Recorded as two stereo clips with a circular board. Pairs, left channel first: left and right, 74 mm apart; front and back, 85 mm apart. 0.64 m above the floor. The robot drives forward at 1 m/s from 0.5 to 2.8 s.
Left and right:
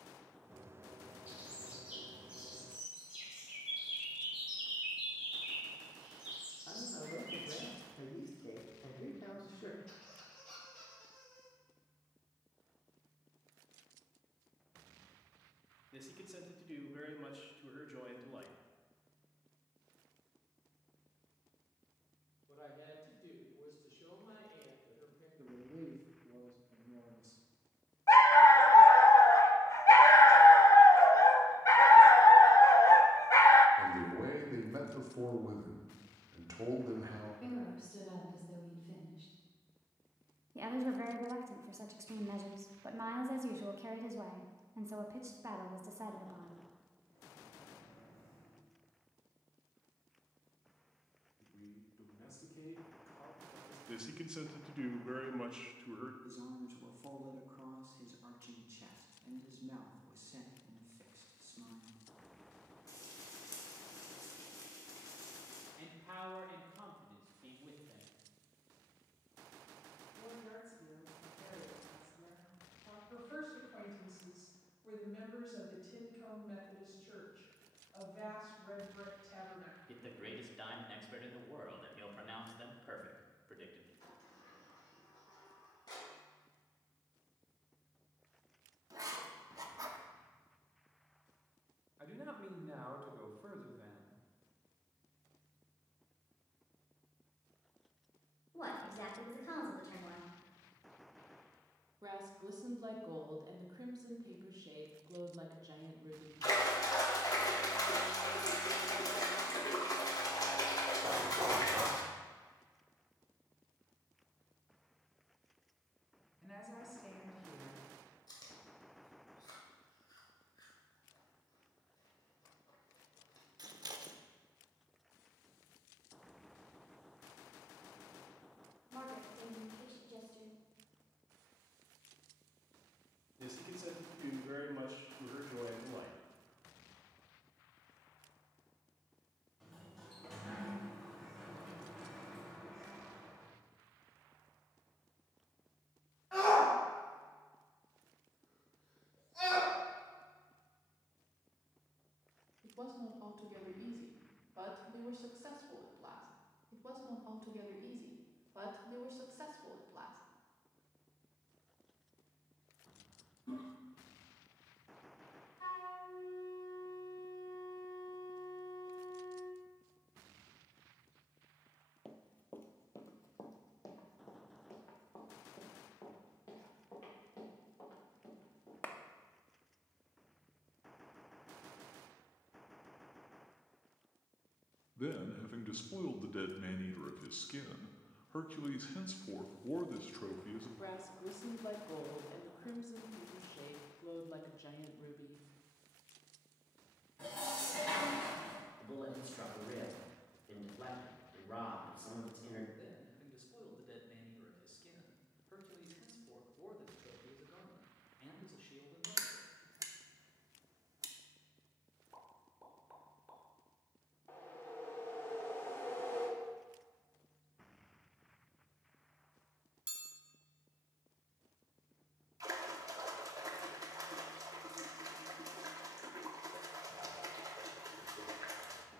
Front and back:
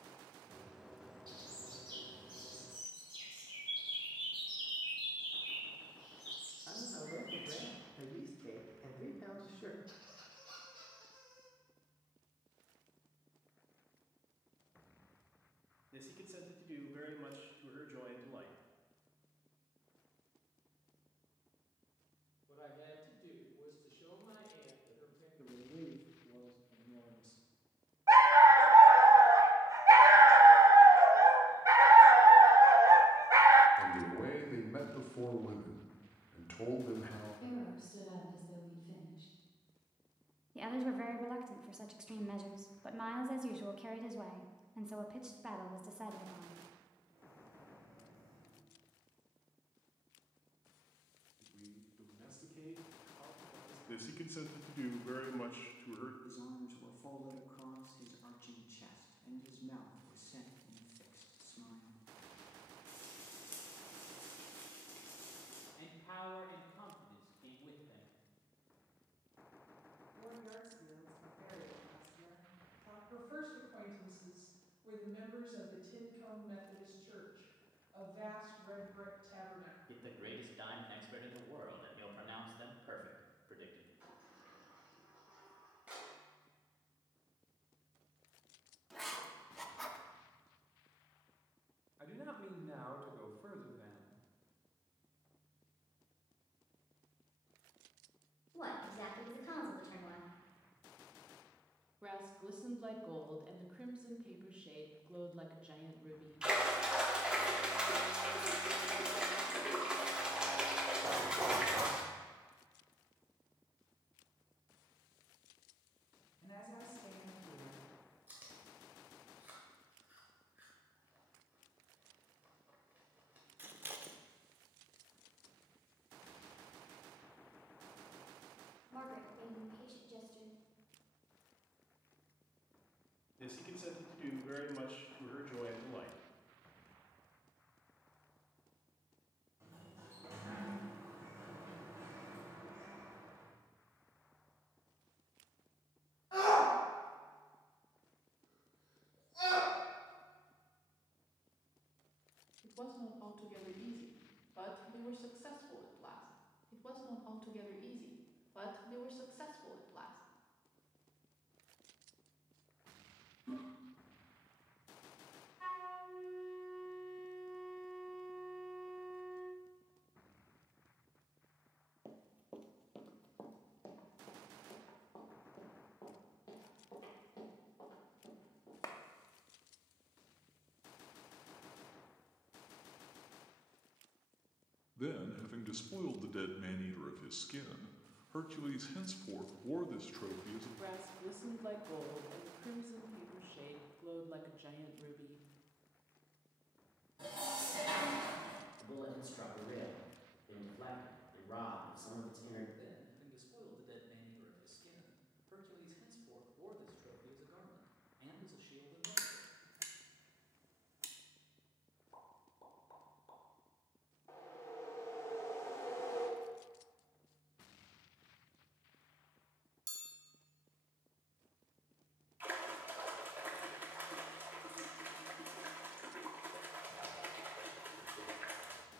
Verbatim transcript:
Another event, heavy escape, heavy down the ship. This he consented to do very much to her joy and delight. What I had to do was to show my aunt that her pain of relief was enormous. On the way, they met the four women and told them how Europe stood out as though he'd finished. The others were very reluctant for such extreme measures, but Miles, as usual, carried his way, and so a pitched battle was decided upon. We domesticate. This he consented to do very much to her. His arms were folded across his arching chest, and his mouth was set in a fixed smile. And power and confidence came with them. One Darkspear, Harriet Darkspear, thought her first acquaintances were the members of the Tincombe Methodist Church, a vast red brick tabernacle. Get the greatest diamond expert in the world, and he'll pronounce them perfect, predicted. I do not mean now to go further than. What exactly was the cause of the turmoil? Brass glistened like gold, and the crimson paper shades glowed like a giant ruby. And as I stand here, Margaret gave an impatient gesture. This he consented to do very much to her joy and delight. It was not altogether easy, but they were successful at last. It was not altogether easy, but they were successful at last. Then, having despoiled the dead man-eater of his skin, Hercules henceforth wore this trophy as a brass glistened like gold, and the crimson paper shade glowed like a giant ruby. The bullet had struck a rib, been deflected, and robbed of some of its inner. Then, having despoiled the dead man-eater of his skin, Hercules henceforth wore this trophy as a garment, and as a shield and buckler.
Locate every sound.
1.3 s a bird: 150° right, 1.3 m; by 7.7 s 165° right, 2.5 m
6.7 s a man speaking: 75° left, 1.0 m
9.9 s a squeak: 170° left, 3.5 m
15.9 s a man speaking: 175° right, 1.1 m
22.5 s a woman speaking: 50° left, 2 m
25.4 s a man speaking: 75° right, 0.8 m
28.1 s a dog barking: 135° left, 0.5 m
33.8 s a man speaking: 65° right, 1.2 m
37.4 s a woman speaking: 25° left, 2.5 m
40.5 s a woman speaking: 100° right, 0.8 m
47.1 s a microwave: 135° left, 3.5 m
51.4 s a man speaking: 110° left, 1.4 m
53.9 s a man speaking: 25° right, 0.6 m
56.2 s a man speaking: 50° right, 0.8 m
62.9 s frying: 60° left, 1.5 m
65.8 s a man speaking: 20° right, 1.0 m
70.2 s a woman speaking: 140° left, 3.5 m
73.1 s a woman speaking: 175° left, 2.5 m
79.9 s a man speaking: 175° left, 1.2 m
84.0 s a sliding door: 105° left, 3 m
88.9 s writing: 90° right, 0.7 m
92.0 s a man speaking: 135° right, 1.0 m
98.5 s a woman speaking: 50° left, 2.5 m
102.0 s a woman speaking: 105° right, 1.0 m
106.4 s a splash: 105° left, 1.0 m
111.0 s a zipper: 130° right, 2.0 m
116.4 s a woman speaking: straight ahead, 2.5 m
118.3 s chewing: 115° left, 1.7 m
123.6 s scissors: 115° right, 0.6 m
128.9 s a woman speaking: 155° right, 2.0 m
133.4 s a man speaking: 75° right, 1.3 m
139.6 s a sliding door: 175° left, 1.3 m
146.3 s a shout: 10° left, 3 m
152.6 s a woman speaking: 60° right, 1.4 m
156.7 s a woman speaking: 70° right, 1.4 m
163.5 s a toilet flushing: 95° left, 3.5 m
165.6 s a flute: 90° left, 0.9 m
172.1 s running footsteps: 165° left, 0.7 m; by 178.7 s 45° left, 4.5 m
178.8 s a clap: 30° left, 0.6 m
185.0 s a man speaking: 70° left, 0.6 m
190.8 s a woman speaking: 125° left, 0.8 m
197.2 s dishes clattering: 160° left, 3.5 m
198.8 s a man speaking: 25° left, 2.5 m
202.7 s a man speaking: 165° left, 1.4 m
209.0 s crushing: 125° right, 0.6 m
212.1 s a pop: 15° right, 1.3 m
214.3 s a whoosh: 45° left, 0.9 m
219.9 s a chime: 160° right, 1.0 m
222.4 s a splash: 115° right, 0.6 m